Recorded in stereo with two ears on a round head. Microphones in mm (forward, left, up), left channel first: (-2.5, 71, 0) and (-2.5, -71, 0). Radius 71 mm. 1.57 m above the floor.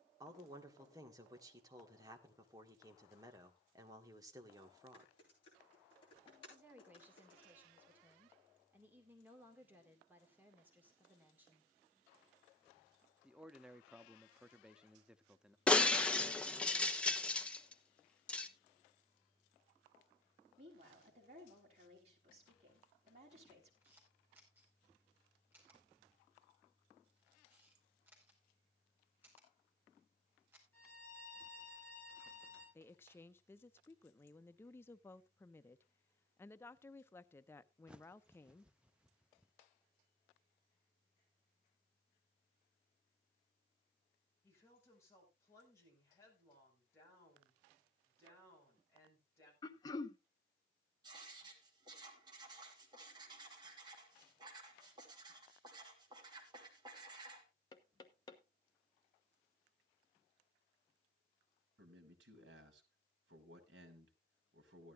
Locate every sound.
0.2 s a man speaking: 20° right (ahead or behind), 1.8 m
4.9 s typing on a keyboard: 35° left (ahead or behind), 9.5 m
6.5 s a woman speaking: 10° right (ahead or behind), 2 m
13.2 s a man speaking: 5° right (ahead or behind), 0.6 m
15.7 s breaking glass: 5° left (ahead or behind), 0.9 m
20.6 s a woman speaking: 45° right (ahead or behind), 3.5 m
23.8 s a camera shutter: 15° right (ahead or behind), 4.5 m
30.7 s a violin: 10° left (ahead or behind), 7 m
32.8 s a woman speaking: 15° left (ahead or behind), 0.6 m
37.9 s a bird: 5° right (ahead or behind), 0.6 m
44.4 s a woman speaking: 20° left (ahead or behind), 5.5 m
49.6 s throat clearing: 25° left (ahead or behind), 0.7 m
51.0 s writing: 25° right (ahead or behind), 3 m
57.7 s knocking: 25° left (ahead or behind), 1.0 m
61.8 s a man speaking: 75° right (ahead or behind), 2.5 m